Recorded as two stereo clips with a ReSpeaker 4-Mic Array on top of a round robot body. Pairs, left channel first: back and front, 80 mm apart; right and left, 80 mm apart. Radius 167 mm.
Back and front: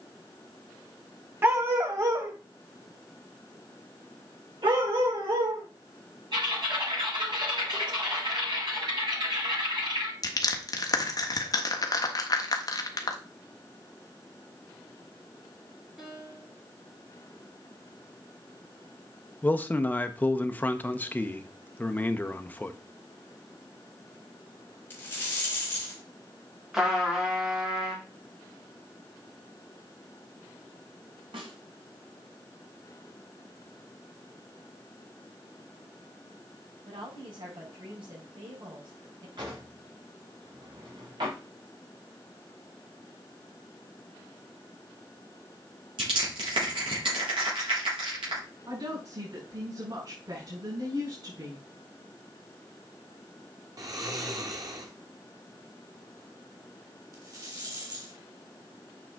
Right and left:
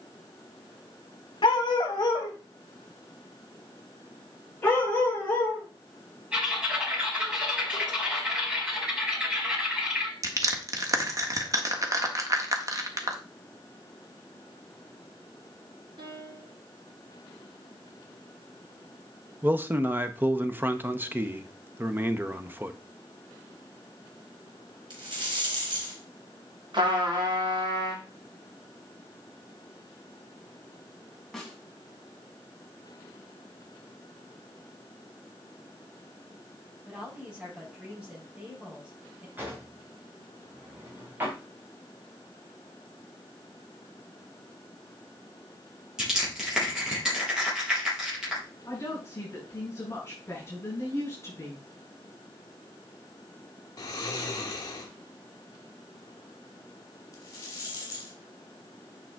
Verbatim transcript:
Wilson and I pulled in front on ski, the remainder on foot. But all these are but dreams and fables. I don't see that things are much better than they used to be.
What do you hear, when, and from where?
1.4 s a dog barking: 60° right, 1.6 m; by 5.6 s 20° right, 4.5 m
6.3 s typing on a keyboard: 10° left, 6.5 m
10.2 s crushing: 135° left, 1.5 m
16.0 s a piano: 85° left, 5 m
19.4 s a man speaking: 130° left, 1.2 m
24.9 s a rattle: 115° left, 3 m
26.7 s a trumpet: 85° left, 3 m
31.3 s a snare drum: 5° right, 1.9 m
36.9 s a woman speaking: 10° left, 5.5 m
39.4 s a drawer: 25° left, 4 m
46.0 s crushing: 5° left, 5 m
48.7 s a woman speaking: 35° right, 5.5 m
53.8 s snoring: 45° right, 1.3 m
57.1 s a rattle: 35° right, 3 m